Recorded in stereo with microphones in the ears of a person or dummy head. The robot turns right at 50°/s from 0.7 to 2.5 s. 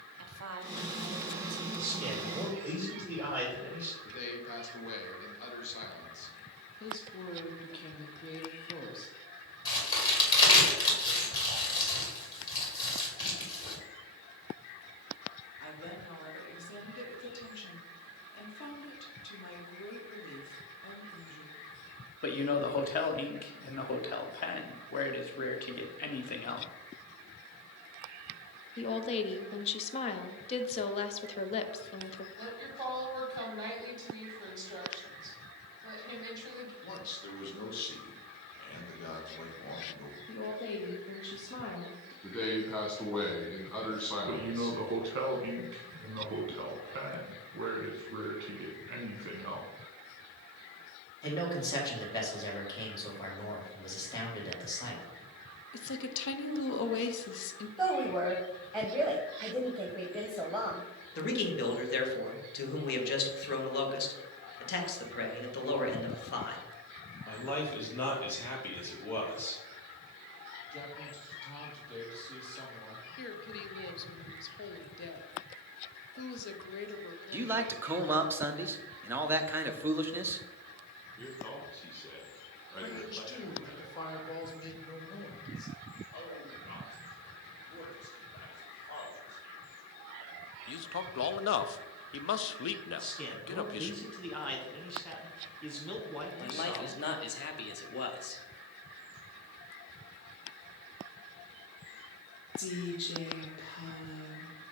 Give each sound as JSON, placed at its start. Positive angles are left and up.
{"t": 0.2, "sound": "a woman speaking", "azimuth_deg": -90, "distance_m": 0.8}
{"t": 1.8, "sound": "a man speaking", "azimuth_deg": -45, "distance_m": 2.5}
{"t": 4.0, "sound": "a man speaking", "side_deg": 45, "distance_m": 1.3}
{"t": 6.8, "sound": "a woman speaking", "side_deg": 25, "distance_m": 0.8}
{"t": 9.7, "sound": "a crack", "side_deg": 20, "distance_m": 2.5}
{"t": 15.6, "sound": "a woman speaking", "side_deg": 65, "distance_m": 1.4}
{"t": 22.2, "sound": "a man speaking", "side_deg": 45, "distance_m": 0.7}
{"t": 28.8, "sound": "a woman speaking", "side_deg": 35, "distance_m": 0.7}
{"t": 32.4, "sound": "a woman speaking", "side_deg": -25, "distance_m": 2.5}
{"t": 36.8, "sound": "a man speaking", "side_deg": 45, "distance_m": 1.1}
{"t": 40.3, "sound": "a woman speaking", "side_deg": 55, "distance_m": 1.0}
{"t": 42.2, "sound": "a man speaking", "side_deg": 5, "distance_m": 1.1}
{"t": 44.3, "sound": "a man speaking", "side_deg": -65, "distance_m": 0.9}
{"t": 51.2, "sound": "a man speaking", "side_deg": 20, "distance_m": 2.0}
{"t": 55.7, "sound": "a woman speaking", "side_deg": 70, "distance_m": 0.8}
{"t": 57.8, "sound": "a woman speaking", "side_deg": 5, "distance_m": 0.9}
{"t": 61.1, "sound": "a man speaking", "side_deg": 55, "distance_m": 1.3}
{"t": 67.3, "sound": "a man speaking", "side_deg": 10, "distance_m": 1.9}
{"t": 70.7, "sound": "a man speaking", "side_deg": 15, "distance_m": 2.0}
{"t": 73.2, "sound": "a woman speaking", "side_deg": 60, "distance_m": 0.8}
{"t": 77.3, "sound": "a man speaking", "side_deg": -10, "distance_m": 0.6}
{"t": 81.2, "sound": "a man speaking", "side_deg": 15, "distance_m": 1.5}
{"t": 82.8, "sound": "a man speaking", "side_deg": 25, "distance_m": 1.3}
{"t": 86.1, "sound": "a man speaking", "side_deg": 55, "distance_m": 2.5}
{"t": 90.7, "sound": "a man speaking", "side_deg": 65, "distance_m": 0.5}
{"t": 93.0, "sound": "a man speaking", "side_deg": 5, "distance_m": 1.2}
{"t": 96.4, "sound": "a man speaking", "side_deg": 55, "distance_m": 0.8}
{"t": 102.6, "sound": "a woman speaking", "side_deg": 60, "distance_m": 0.9}